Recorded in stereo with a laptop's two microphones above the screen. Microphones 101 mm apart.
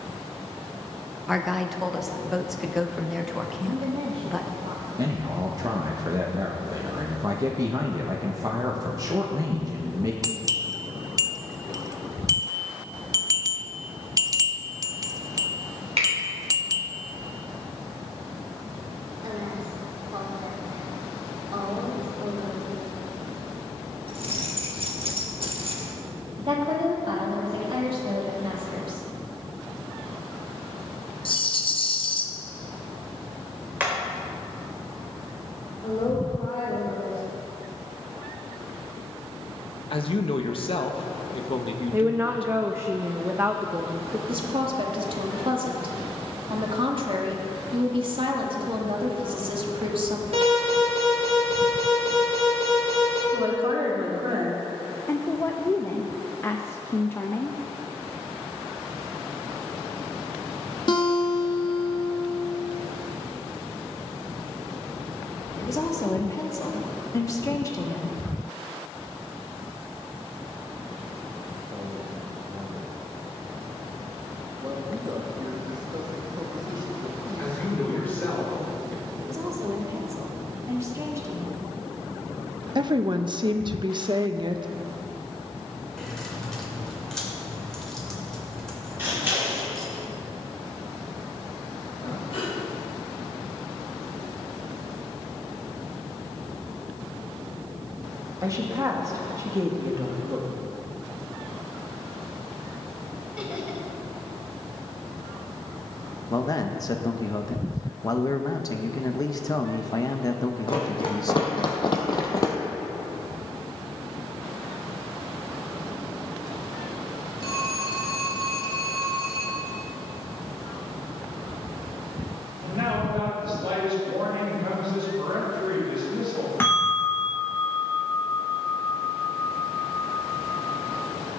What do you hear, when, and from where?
1.3 s a woman speaking: 5° right (ahead or behind), 0.7 m
3.6 s a woman speaking: 50° right (ahead or behind), 0.6 m
5.0 s a man speaking: 35° right (ahead or behind), 1.0 m
10.2 s a bell: 35° right (ahead or behind), 0.5 m
16.0 s a finger snap: 75° right (ahead or behind), 3.5 m
19.2 s a woman speaking: 45° right (ahead or behind), 2.5 m
24.1 s keys jangling: 60° right (ahead or behind), 1.2 m
26.4 s a woman speaking: 50° right (ahead or behind), 2.5 m
31.2 s a rattle: 55° left (ahead or behind), 0.6 m
33.8 s hammering: 15° right (ahead or behind), 1.6 m
35.8 s a woman speaking: 50° left (ahead or behind), 2.5 m
39.9 s a man speaking: 55° left (ahead or behind), 0.8 m
41.9 s a woman speaking: 25° right (ahead or behind), 0.6 m
44.3 s a woman speaking: 55° right (ahead or behind), 1.6 m
50.3 s an alarm: 75° right (ahead or behind), 4.5 m
53.3 s a woman speaking: 50° right (ahead or behind), 2 m
55.1 s a woman speaking: 20° left (ahead or behind), 0.7 m
60.9 s a guitar: 45° left (ahead or behind), 0.9 m
65.6 s a woman speaking: 30° left (ahead or behind), 1.6 m
71.7 s a man speaking: 40° right (ahead or behind), 1.8 m
77.4 s a man speaking: 20° left (ahead or behind), 2.5 m
79.2 s a woman speaking: 30° right (ahead or behind), 2 m
82.8 s a woman speaking: 45° right (ahead or behind), 0.7 m
86.0 s keys jangling: 5° left (ahead or behind), 2.5 m
89.0 s scissors: 20° right (ahead or behind), 3 m
92.0 s breathing: 60° left (ahead or behind), 2.5 m
98.4 s a woman speaking: 30° right (ahead or behind), 1.7 m
103.4 s laughter: 10° right (ahead or behind), 3.5 m
106.3 s a man speaking: 35° left (ahead or behind), 0.7 m
110.7 s running footsteps: 55° left (ahead or behind), 2 m; by 112.6 s 35° left (ahead or behind), 1.1 m
117.4 s a phone ringing: 55° left (ahead or behind), 2.5 m
122.6 s a man speaking: 45° right (ahead or behind), 4 m
126.6 s a bell: 20° left (ahead or behind), 2 m